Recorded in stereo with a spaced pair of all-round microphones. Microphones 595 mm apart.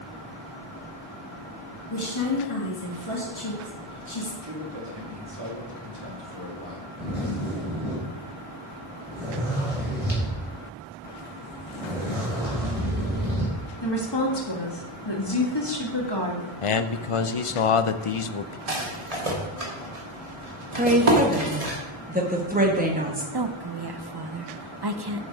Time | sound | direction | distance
1.9 | a woman speaking | 50° left (ahead or behind) | 2 m
4.4 | a man speaking | 45° right (ahead or behind) | 2 m
7.0 | a zipper | 65° right (ahead or behind) | 3 m
13.8 | a woman speaking | 40° left (ahead or behind) | 1.7 m
16.6 | a man speaking | 60° left (ahead or behind) | 0.6 m
18.7 | a rattle | 80° right | 1.7 m
20.8 | a woman speaking | 15° right (ahead or behind) | 1.4 m
23.3 | a woman speaking | 40° right (ahead or behind) | 0.8 m